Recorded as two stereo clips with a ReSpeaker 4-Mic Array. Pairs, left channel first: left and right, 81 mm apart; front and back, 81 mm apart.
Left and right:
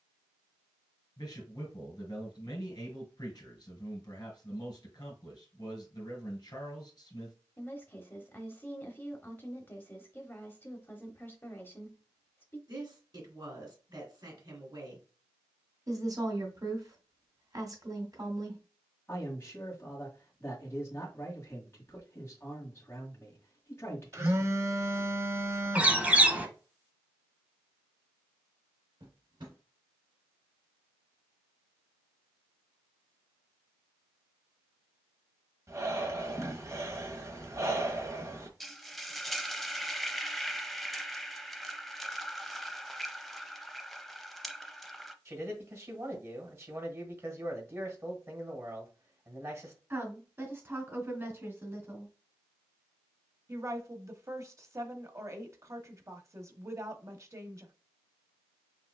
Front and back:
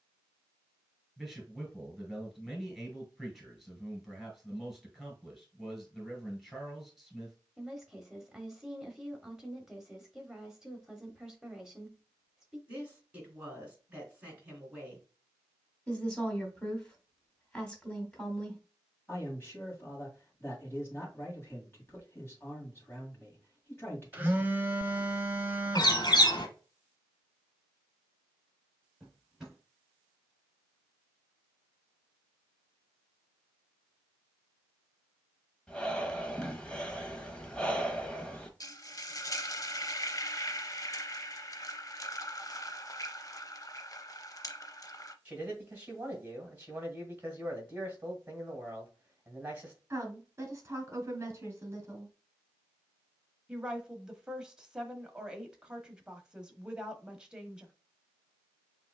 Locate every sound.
1.2 s a man speaking: 90° left, 2.5 m
7.6 s a woman speaking: 105° left, 1.0 m
12.7 s a woman speaking: 110° right, 3 m
15.9 s a woman speaking: 75° right, 2 m
19.1 s a man speaking: 45° left, 1.9 m
24.1 s a phone buzzing: 125° right, 0.7 m
25.8 s a bird: 15° right, 1.4 m
29.0 s a drawer: 100° right, 3.5 m
35.7 s breathing: 70° right, 1.0 m
38.6 s frying: 5° left, 0.5 m
45.2 s a man speaking: 120° right, 2 m
49.9 s a woman speaking: 140° right, 1.9 m
53.5 s a woman speaking: 105° right, 1.1 m